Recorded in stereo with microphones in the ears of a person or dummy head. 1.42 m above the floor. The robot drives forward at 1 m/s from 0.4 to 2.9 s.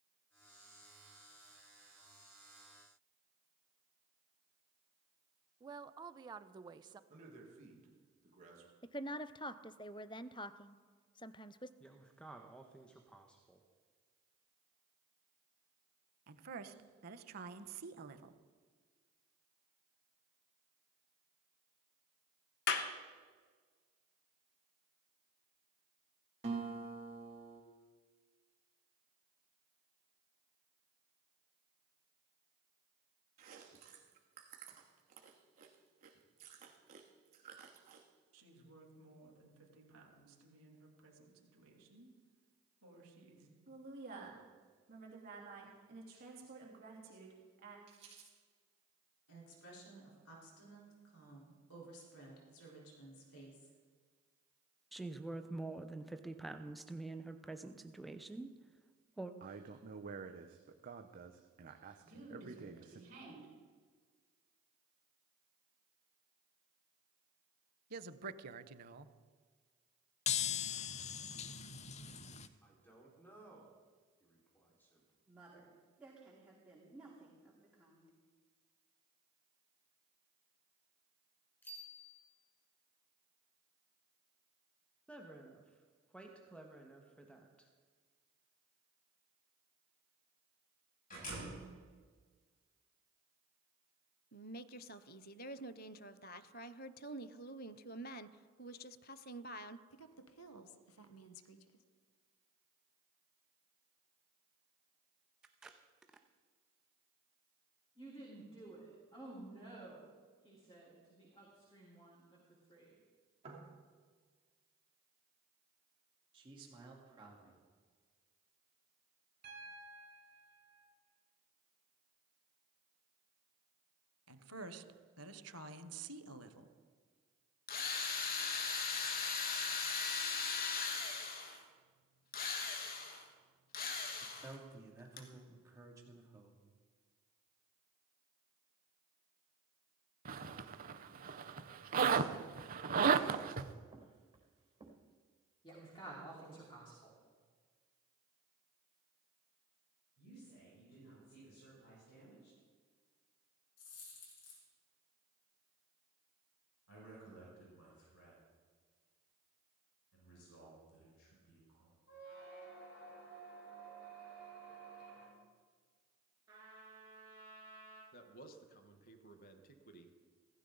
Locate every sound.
5.6 s a woman speaking: 20° right (ahead or behind), 0.6 m
7.1 s a man speaking: 40° right (ahead or behind), 2 m
8.8 s a woman speaking: 25° left (ahead or behind), 0.5 m
11.8 s a man speaking: 5° left (ahead or behind), 1.0 m
16.3 s a woman speaking: 50° right (ahead or behind), 0.7 m
22.7 s a clap: 55° left (ahead or behind), 0.9 m
26.4 s a guitar: 35° right (ahead or behind), 2.5 m
33.4 s chewing: 45° right (ahead or behind), 1.4 m
38.3 s a woman speaking: 85° right, 2.5 m
43.7 s a woman speaking: 45° right (ahead or behind), 3 m
47.9 s crumpling: 35° right (ahead or behind), 7.5 m
49.3 s a woman speaking: 85° left, 4 m
54.9 s a woman speaking: 5° left (ahead or behind), 0.9 m
59.4 s a man speaking: 40° right (ahead or behind), 0.7 m
62.0 s a woman speaking: 50° right (ahead or behind), 6.5 m
67.9 s a man speaking: 50° right (ahead or behind), 0.6 m
70.3 s a chime: 40° left (ahead or behind), 0.5 m
72.6 s a man speaking: 10° left (ahead or behind), 4.5 m
75.3 s a woman speaking: 5° right (ahead or behind), 4 m
81.6 s a bicycle bell: 10° left (ahead or behind), 3.5 m
85.1 s a woman speaking: 5° left (ahead or behind), 1.6 m
91.1 s a door slam: 45° left (ahead or behind), 8 m
94.3 s a woman speaking: 50° left (ahead or behind), 0.5 m
99.9 s a woman speaking: 75° left (ahead or behind), 1.0 m
105.4 s tape being pulled: 5° right (ahead or behind), 0.9 m
108.0 s a woman speaking: 20° left (ahead or behind), 4.5 m
113.4 s knocking: 40° right (ahead or behind), 3 m
116.3 s a man speaking: 25° right (ahead or behind), 3 m
119.4 s a piano: 60° right (ahead or behind), 3.5 m
124.3 s a woman speaking: 75° right (ahead or behind), 0.8 m
127.7 s a drill: 55° left (ahead or behind), 1.4 m
134.2 s a man speaking: 15° right (ahead or behind), 2.5 m
140.2 s a zipper: 45° right (ahead or behind), 0.5 m
143.9 s footsteps: 20° right (ahead or behind), 4.5 m
145.6 s a man speaking: 20° left (ahead or behind), 4.5 m
150.2 s a woman speaking: 60° left (ahead or behind), 7.5 m
153.8 s a dropped coin: 70° left (ahead or behind), 6 m
156.9 s a man speaking: 85° left, 6 m
162.1 s a squeak: 75° left (ahead or behind), 5.5 m
166.5 s a trumpet: 20° right (ahead or behind), 5.5 m
168.1 s a man speaking: 50° left (ahead or behind), 1.1 m